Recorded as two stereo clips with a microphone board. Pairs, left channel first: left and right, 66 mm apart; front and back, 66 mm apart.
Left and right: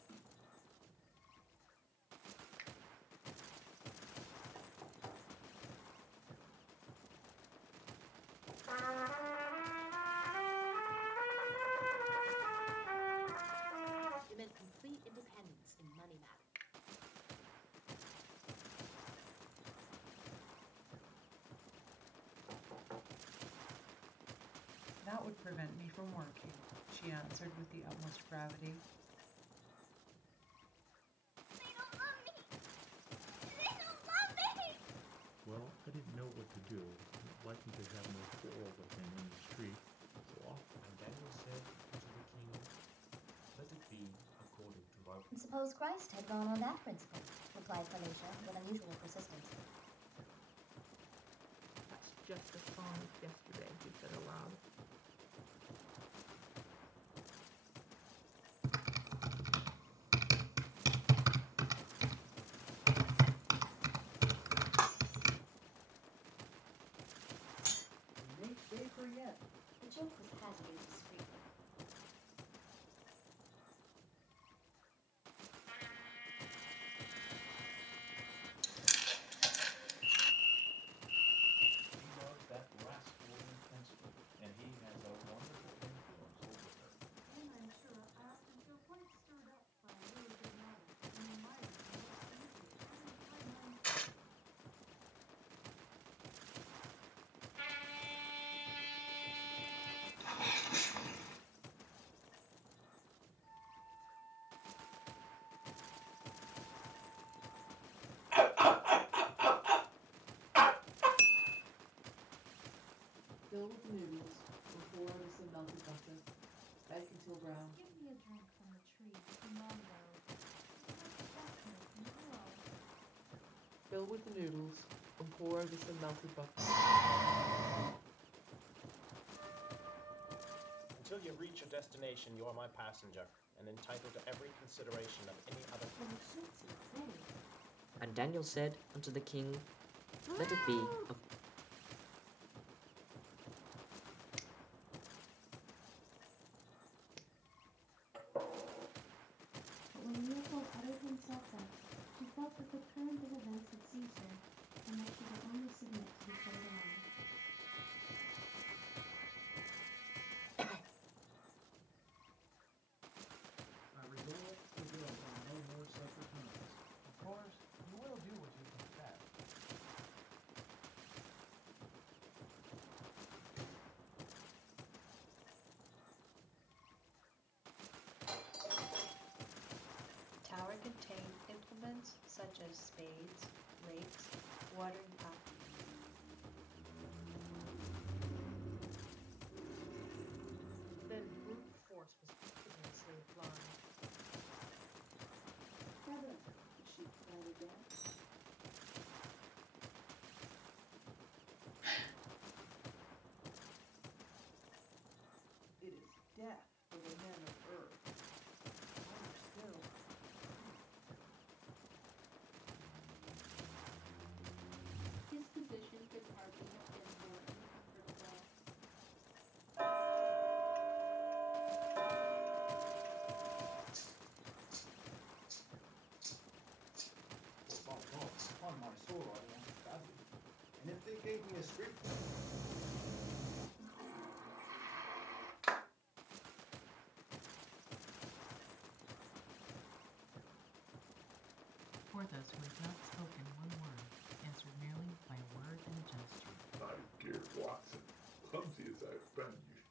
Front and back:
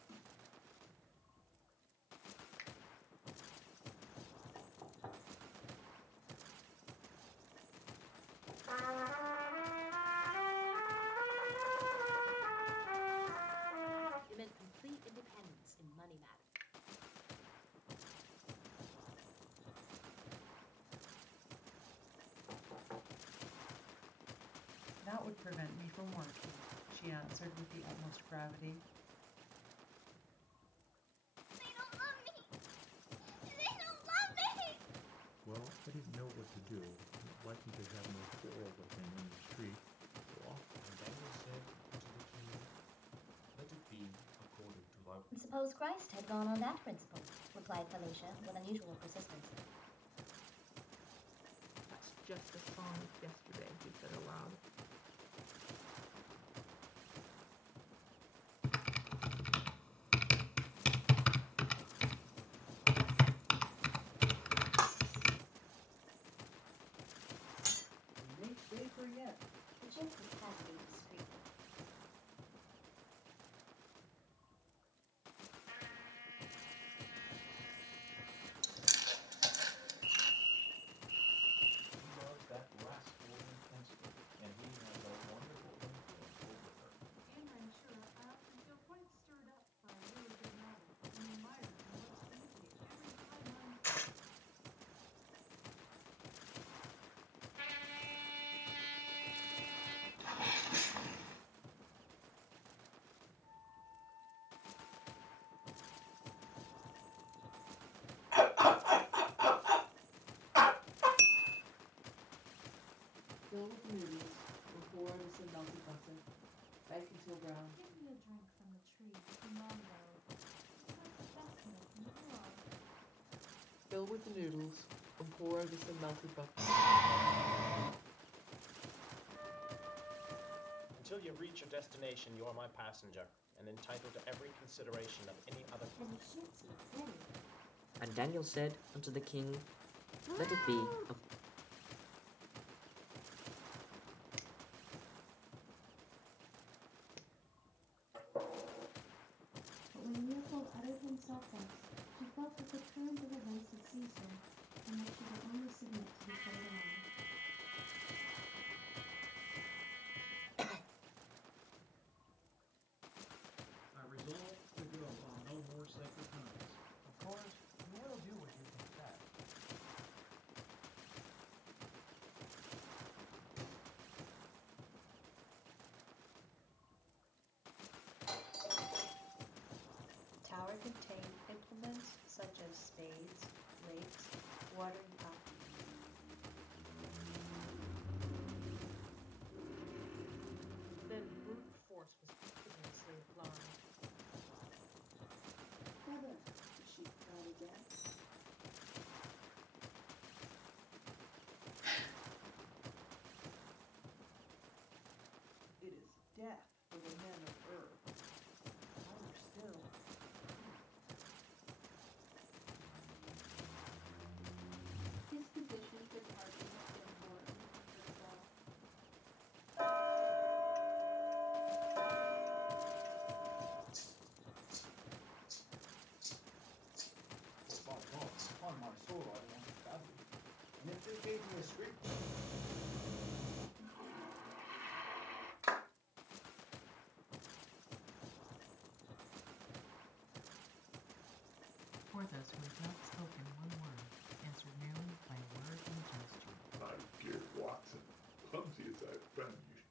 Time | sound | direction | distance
0.1 | a snare drum | 150° left | 3.5 m
2.6 | a finger snap | 145° right | 1.0 m
4.5 | knocking | 145° right | 2.5 m
8.7 | a trumpet | 140° left | 3.5 m
14.3 | a woman speaking | 135° left | 1.3 m
16.6 | a finger snap | 135° left | 0.9 m
22.5 | knocking | 145° right | 3.5 m
25.0 | a woman speaking | 45° left | 1.3 m
31.6 | crying | 55° right | 0.7 m
35.5 | a man speaking | 15° right | 1.4 m
40.8 | a man speaking | 80° left | 1.8 m
45.3 | a woman speaking | 120° right | 2.0 m
51.9 | a woman speaking | 50° right | 1.0 m
58.6 | typing on a keyboard | 75° right | 0.6 m
64.8 | breaking glass | 150° right | 6 m
68.2 | a man speaking | 150° right | 5 m
69.8 | a woman speaking | 125° left | 2 m
75.7 | a trumpet | 155° left | 1.8 m
78.6 | chewing | 175° left | 0.6 m
80.0 | a fire alarm | 165° left | 6.5 m
82.0 | a man speaking | straight behind | 7 m
87.3 | a woman speaking | 140° right | 3.5 m
93.8 | tearing paper | 35° left | 0.8 m
97.6 | a trumpet | 175° right | 6.5 m
100.2 | a sneeze | 125° left | 3 m
103.4 | a flute | 150° left | 2 m
108.3 | a dog barking | 160° right | 3 m
111.2 | a bell | 140° right | 0.6 m
113.5 | a woman speaking | 155° right | 4 m
117.8 | a woman speaking | 160° left | 2 m
123.9 | a woman speaking | 125° right | 1.1 m
126.6 | a shout | 135° right | 3 m
129.3 | a flute | 100° right | 1.3 m
131.0 | a man speaking | 75° left | 1.3 m
136.0 | a woman speaking | 160° right | 4.5 m
138.0 | a man speaking | 170° right | 0.9 m
140.2 | a cat meowing | 40° left | 1.2 m
144.4 | a finger snap | 160° left | 0.8 m
148.1 | a gunshot | 175° right | 6 m
149.9 | a woman speaking | 155° left | 2.5 m
156.3 | a trumpet | 120° right | 1.4 m
160.6 | a cough | 100° left | 0.8 m
163.9 | a man speaking | 115° right | 3.5 m
167.1 | a man speaking | 55° left | 1.5 m
173.6 | an explosion | 150° right | 6.5 m
178.3 | a doorbell | 115° right | 1.2 m
180.4 | a woman speaking | 170° left | 1.9 m
185.5 | a squeak | 115° left | 1.5 m
191.1 | a woman speaking | 135° right | 1.4 m
196.1 | a woman speaking | 165° right | 7.5 m
197.9 | cutlery clinking | 175° left | 1.0 m
201.8 | a gasp | 150° right | 5.5 m
205.8 | a woman speaking | 130° left | 2.5 m
212.7 | a squeak | 155° right | 7 m
215.3 | a woman speaking | 165° right | 8 m
219.8 | ticking | 145° right | 1.0 m
223.9 | a dropped coin | 165° left | 6 m
227.7 | a man speaking | 170° right | 8 m
232.0 | a hiss | 130° right | 3 m
233.8 | a toilet flushing | 130° right | 2 m
235.6 | a clap | 170° right | 1.7 m
242.1 | a woman speaking | 55° left | 1.7 m
246.8 | a man speaking | 155° right | 6 m